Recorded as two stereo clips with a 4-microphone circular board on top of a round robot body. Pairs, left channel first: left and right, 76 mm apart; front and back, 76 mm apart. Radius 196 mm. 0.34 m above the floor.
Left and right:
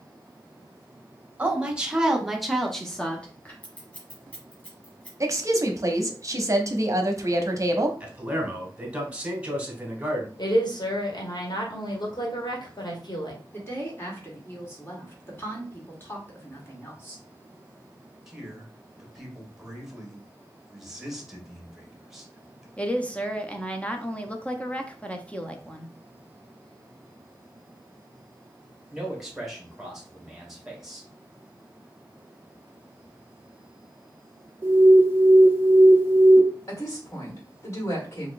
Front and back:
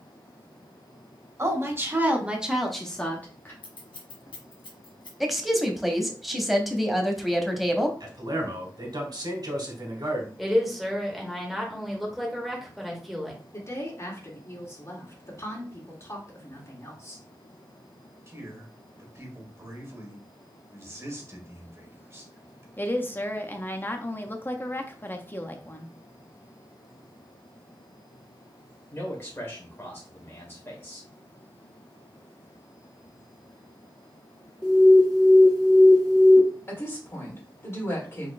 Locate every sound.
1.4 s a woman speaking: 155° right, 1.4 m; by 3.5 s 35° left, 1.2 m
3.6 s scissors: 15° left, 1.0 m
5.2 s a woman speaking: 95° right, 1.0 m
8.0 s a man speaking: 165° right, 1.7 m
10.4 s a woman speaking: 90° left, 1.5 m
13.5 s a woman speaking: 40° left, 2 m
18.3 s a man speaking: 170° right, 1.8 m
22.8 s a woman speaking: 30° left, 0.9 m
28.9 s a man speaking: 10° right, 1.6 m
34.6 s an alarm: 70° right, 1.7 m
36.7 s a woman speaking: 45° left, 2 m